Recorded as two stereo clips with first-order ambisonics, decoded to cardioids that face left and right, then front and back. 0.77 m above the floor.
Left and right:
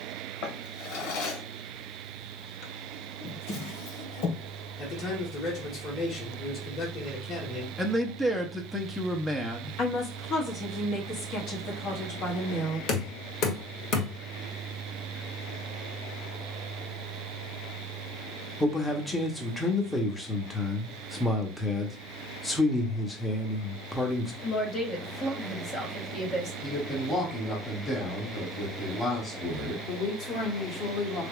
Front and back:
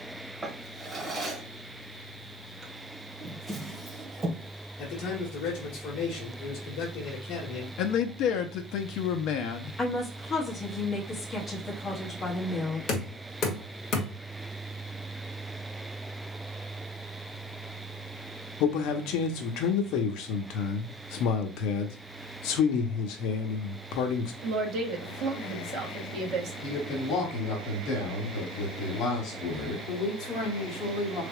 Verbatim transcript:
At the time of the regiment's formation, he was conducting an academy. And they dared to think you were mad. I must positively make the sketch of the cottage by the mill. Hope I have a chance to return the favor sometime, smiled Tad, swinging his hand and parting. Lord David flung himself into the abyss. He had been walking up and down, but with the last word. The weeks were unusually long.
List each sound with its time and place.
0.4 s a drawer: 105° left, 0.9 m
4.8 s a man speaking: 35° left, 1.8 m
7.8 s a man speaking: 5° left, 0.5 m
9.8 s a woman speaking: 65° left, 1.3 m
12.9 s knocking: 50° left, 1.5 m
18.6 s a man speaking: 10° left, 0.8 m
24.4 s a woman speaking: 150° left, 1.2 m
26.6 s a man speaking: 25° left, 2.0 m
29.9 s a woman speaking: 45° left, 1.5 m